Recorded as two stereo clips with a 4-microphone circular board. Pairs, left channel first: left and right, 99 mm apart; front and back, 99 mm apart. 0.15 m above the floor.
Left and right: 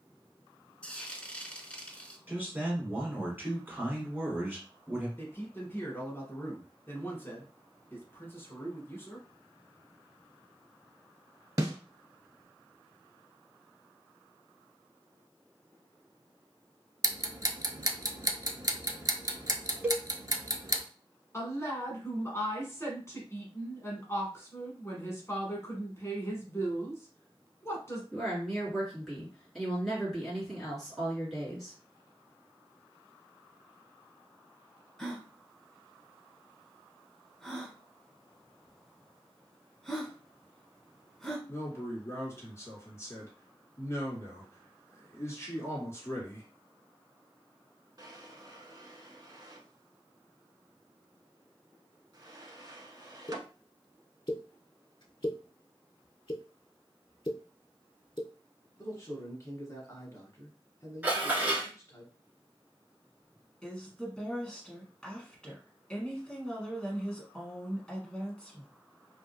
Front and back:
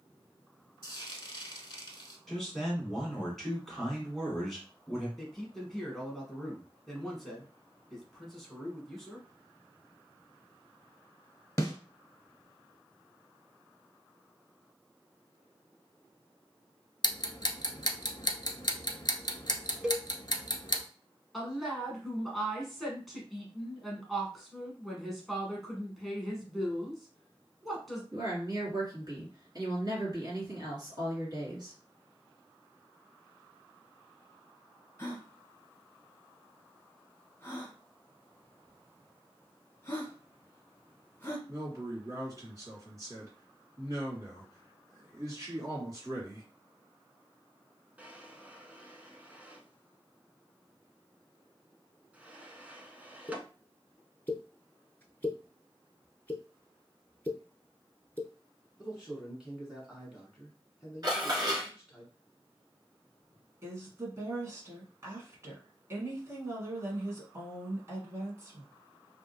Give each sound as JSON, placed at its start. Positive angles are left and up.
{"t": 0.8, "sound": "frying", "azimuth_deg": 15, "distance_m": 0.6}
{"t": 2.3, "sound": "a man speaking", "azimuth_deg": -85, "distance_m": 1.4}
{"t": 5.2, "sound": "a man speaking", "azimuth_deg": 85, "distance_m": 1.1}
{"t": 11.6, "sound": "a snare drum", "azimuth_deg": -50, "distance_m": 1.2}
{"t": 17.0, "sound": "ticking", "azimuth_deg": -40, "distance_m": 0.5}
{"t": 19.8, "sound": "a cowbell", "azimuth_deg": -115, "distance_m": 0.6}
{"t": 21.3, "sound": "a woman speaking", "azimuth_deg": 90, "distance_m": 1.1}
{"t": 28.1, "sound": "a woman speaking", "azimuth_deg": 180, "distance_m": 2.0}
{"t": 35.0, "sound": "a gasp", "azimuth_deg": 10, "distance_m": 1.1}
{"t": 41.5, "sound": "a man speaking", "azimuth_deg": 140, "distance_m": 2.0}
{"t": 48.0, "sound": "a drawer", "azimuth_deg": -115, "distance_m": 0.5}
{"t": 53.3, "sound": "a pop", "azimuth_deg": 65, "distance_m": 0.6}
{"t": 58.8, "sound": "a man speaking", "azimuth_deg": 100, "distance_m": 1.3}
{"t": 61.0, "sound": "dishes clattering", "azimuth_deg": -155, "distance_m": 1.3}
{"t": 63.6, "sound": "a woman speaking", "azimuth_deg": 165, "distance_m": 1.3}